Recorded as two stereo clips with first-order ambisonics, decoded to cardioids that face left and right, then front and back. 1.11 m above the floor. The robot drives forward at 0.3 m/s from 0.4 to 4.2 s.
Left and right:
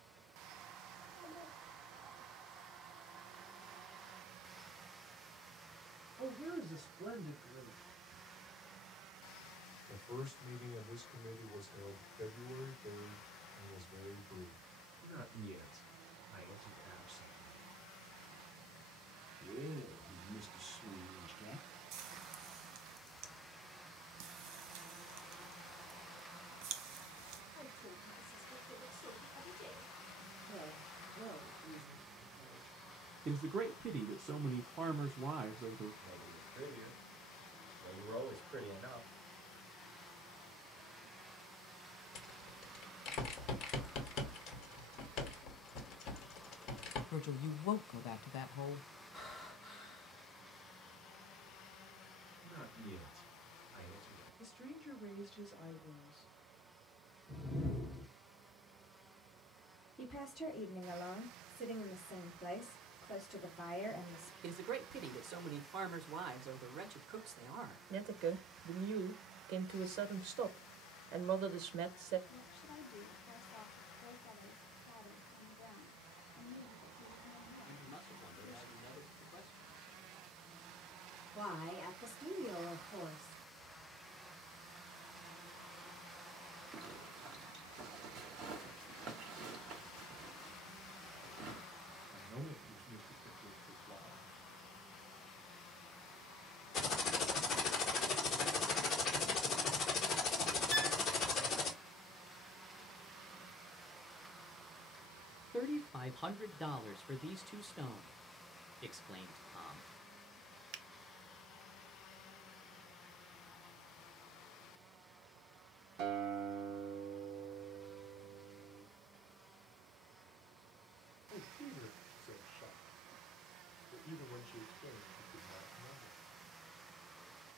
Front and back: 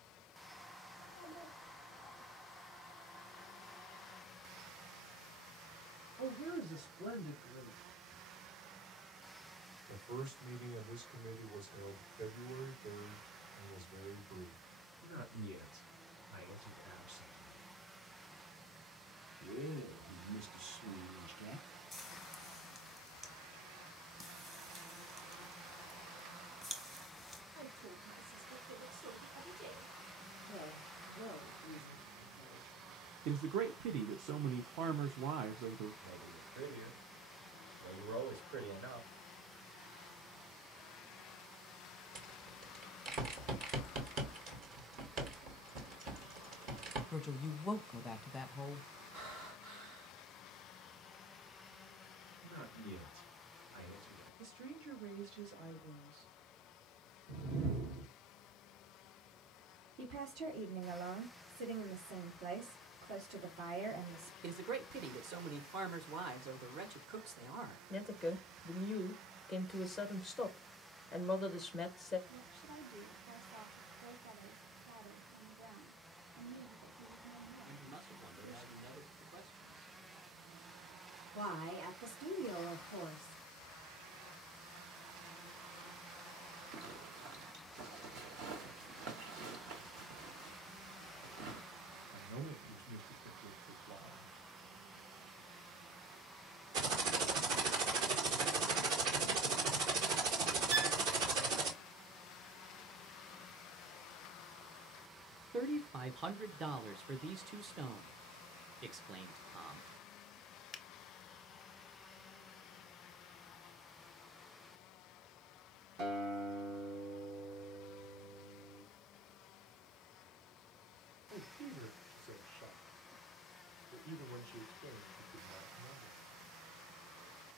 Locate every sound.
1.0 s a child speaking: 40° right, 1.1 m; by 2.2 s 55° right, 0.9 m
6.2 s a woman speaking: 165° right, 2.0 m
9.9 s a man speaking: 170° right, 3.5 m
15.0 s a man speaking: 150° right, 2.5 m
19.4 s a man speaking: 175° right, 1.8 m
21.9 s frying: 95° right, 0.9 m
27.6 s a woman speaking: 160° left, 2.5 m
30.5 s a woman speaking: 150° right, 2.5 m
33.2 s a man speaking: 155° right, 0.5 m
36.0 s a man speaking: 160° right, 2.5 m
42.1 s a rattle: 135° left, 1.3 m
47.1 s a woman speaking: 80° left, 0.7 m
49.1 s breathing: 170° left, 3 m
52.4 s a man speaking: 175° left, 3.5 m
54.4 s a woman speaking: 170° left, 2 m
57.3 s a whoosh: 170° left, 1.3 m
60.0 s a woman speaking: 175° left, 2 m
64.4 s a man speaking: 135° right, 1.1 m
67.9 s a woman speaking: 90° right, 0.8 m
72.3 s a woman speaking: 140° left, 1.0 m
77.7 s a man speaking: 150° left, 1.4 m
81.3 s a woman speaking: 175° right, 1.8 m
86.7 s a zipper: 145° right, 1.2 m
92.1 s a man speaking: 170° right, 1.2 m
96.7 s typing on a keyboard: 155° left, 1.4 m
100.7 s a violin: straight behind, 1.3 m
105.5 s a man speaking: 175° left, 0.5 m
110.7 s a finger snap: 70° right, 0.5 m
116.0 s a guitar: 125° right, 0.9 m
121.3 s a man speaking: 175° left, 2.5 m